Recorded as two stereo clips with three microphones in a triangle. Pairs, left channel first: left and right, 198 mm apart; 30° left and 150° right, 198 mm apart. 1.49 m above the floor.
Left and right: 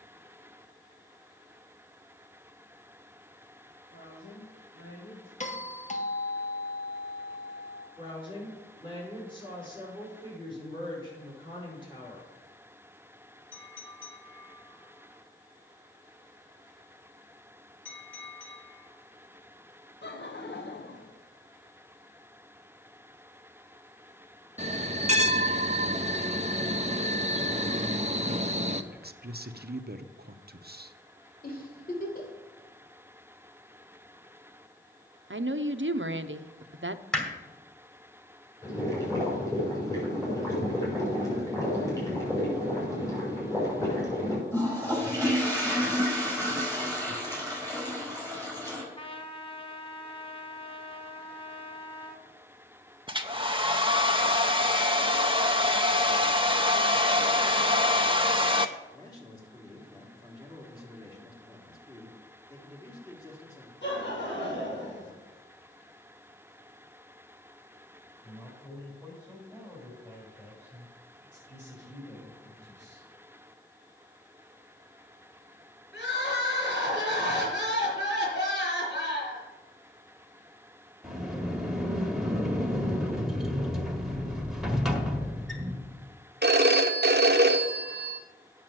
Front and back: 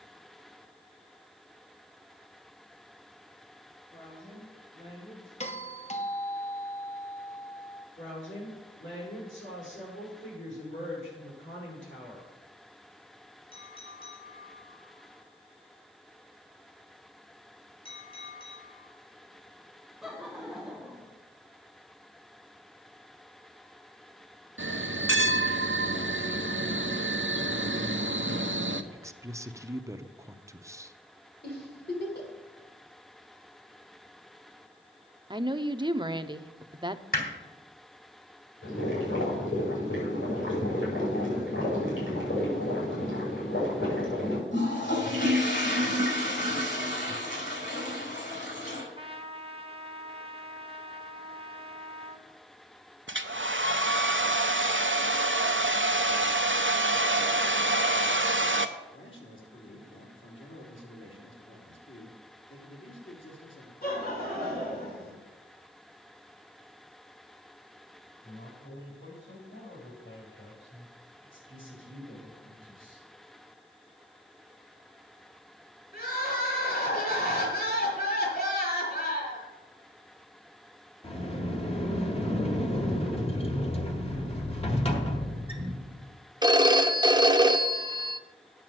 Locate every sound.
3.9 s a woman speaking: 95° left, 2 m
5.4 s a doorbell: 65° left, 1.0 m
8.0 s a woman speaking: 25° left, 6 m
13.5 s a clink: 90° left, 4 m
20.0 s laughter: 120° left, 0.9 m
24.6 s a bell: 150° right, 0.7 m
28.9 s a woman speaking: 75° right, 0.6 m
31.4 s a giggle: 55° left, 2.5 m
35.3 s a woman speaking: 80° right, 0.6 m
37.1 s hammering: 5° left, 2.0 m
38.6 s boiling: 15° left, 6 m
44.5 s a toilet flushing: 10° left, 4.5 m
48.9 s a trumpet: 155° left, 0.9 m
53.1 s a hair dryer: 155° right, 0.7 m
58.9 s a man speaking: 20° left, 3 m
63.8 s laughter: 70° left, 6 m
68.2 s a man speaking: 15° left, 6 m
71.2 s a woman speaking: 35° left, 5.5 m
75.9 s crying: 65° left, 5 m
81.0 s a sliding door: 5° right, 1.4 m
86.4 s a phone ringing: 85° right, 0.7 m